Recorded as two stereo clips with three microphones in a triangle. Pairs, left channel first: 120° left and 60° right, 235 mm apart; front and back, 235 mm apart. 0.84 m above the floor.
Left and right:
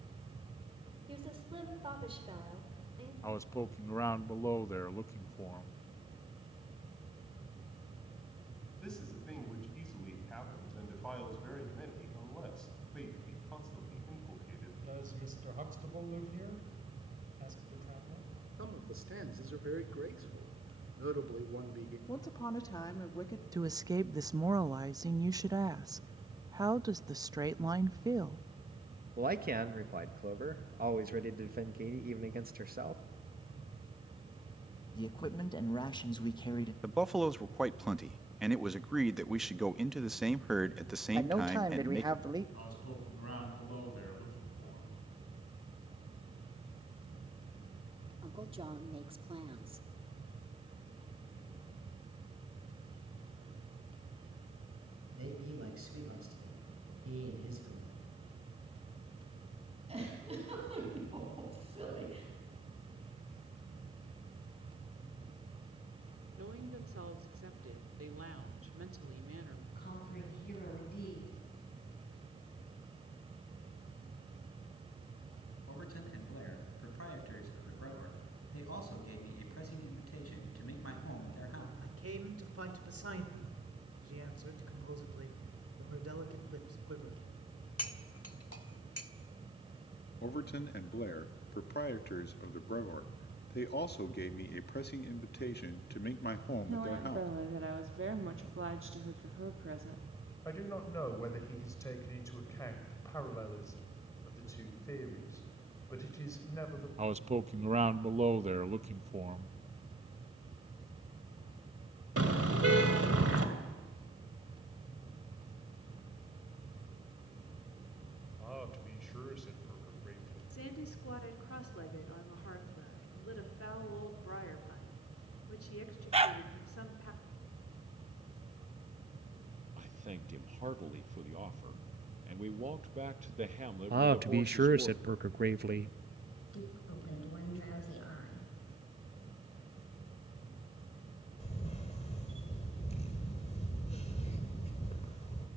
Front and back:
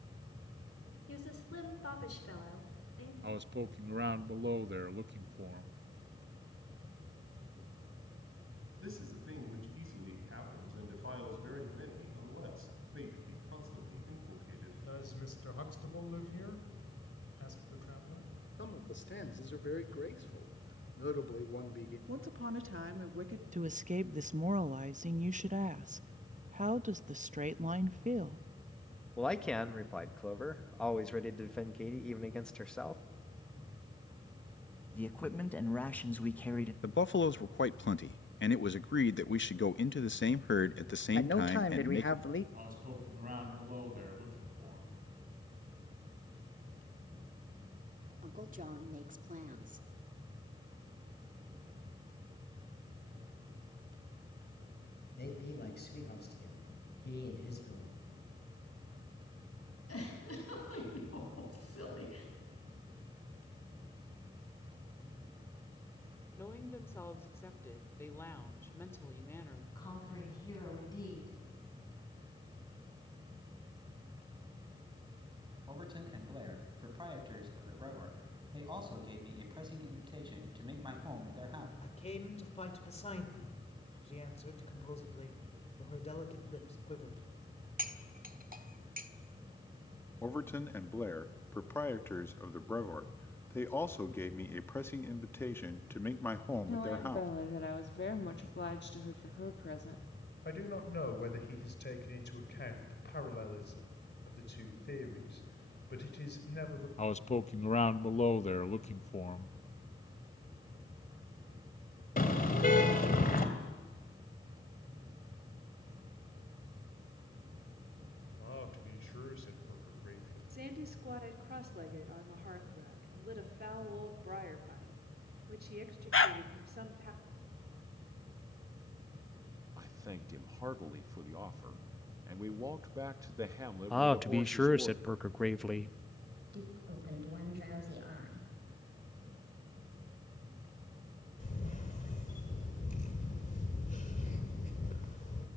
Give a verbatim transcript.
He was a slim, foppish fellow. I was poking around below there, looking for him. This is a thing which easily happens and defiles very many, unless fate be constantly inculcated. Does Mister Huxtable live here? Asked the traveler. Some of the stanzas are very graceful. Notably, one begins, once upon a time, a wicked... To escape this moralizing, you should ask, how does the straight line feel? Well, I can, replied Clover, always ready to defend Katie even against herself. The equipment and rations we carried... The buffaloes were quite plenty, and it was agreed that we should go into the same herd at the same time. At no time, time did we have the leap. I was looking around below there looking for him. Uncle John makes plans. They'd be like sweethearts together, he and his group. Silly. Knowing themselves accepted, they lounge, mentally mannered. Conquering hero indeed. Overton and Blair, proprietors of the grower, they also gave me a pressing invitation to make my home at their house. I came to fight beside thee, she answered composedly, though her delicate lips quivered. Overton and Blair, proprietors of the brewer, they also gave me a pressing invitation to make my home no, at their house. No, that I was very much obliged to her for her present. I do not know whether he has taken into account the parallelism of the two theories, but it is never... I was poking around below there looking for him. Ah, to be sure, said Perker gratefully. Sandy squatted cross-legged on the hearthrug and lit a foul old briar pipe, which he extricated from some pack. I thanked him heartily for the offer, and we walked back to the hamlet. Ah, to be sure, said Perker gravely. Deep opened one drowsy eye.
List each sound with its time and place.
1.1 s a woman speaking: 5° left, 3.5 m
3.2 s a man speaking: 165° right, 0.6 m
8.8 s a man speaking: 155° right, 5 m
14.8 s a woman speaking: 5° right, 3.5 m
18.6 s a man speaking: 35° right, 2.0 m
22.1 s a woman speaking: 170° right, 1.9 m
23.5 s a woman speaking: 135° right, 0.5 m
29.2 s a man speaking: 85° right, 1.2 m
35.0 s a man speaking: 75° left, 0.9 m
36.8 s a man speaking: 30° left, 0.6 m
41.1 s a man speaking: 10° left, 0.8 m
42.5 s a man speaking: 125° left, 6 m
48.2 s a woman speaking: 125° right, 1.9 m
55.2 s a man speaking: 45° right, 5.5 m
59.9 s a giggle: 5° left, 6.5 m
66.4 s a woman speaking: 80° right, 2 m
69.8 s a woman speaking: 75° left, 8.5 m
75.7 s a man speaking: 110° left, 4.5 m
81.8 s a man speaking: 60° right, 3 m
87.8 s cutlery clinking: 125° left, 1.3 m
90.2 s a man speaking: 80° left, 1.2 m
96.7 s a woman speaking: 35° right, 1.3 m
100.5 s a man speaking: 45° left, 3.5 m
107.0 s a man speaking: 30° right, 0.7 m
112.2 s a car horn: 50° right, 2.5 m
118.4 s a man speaking: 30° left, 3 m
120.5 s a woman speaking: 135° left, 2 m
126.1 s a dog barking: straight ahead, 0.6 m
129.8 s a man speaking: 110° right, 1.1 m
133.9 s a man speaking: 90° right, 0.6 m
136.5 s a woman speaking: 135° left, 4.5 m
141.4 s a camera shutter: 60° left, 2 m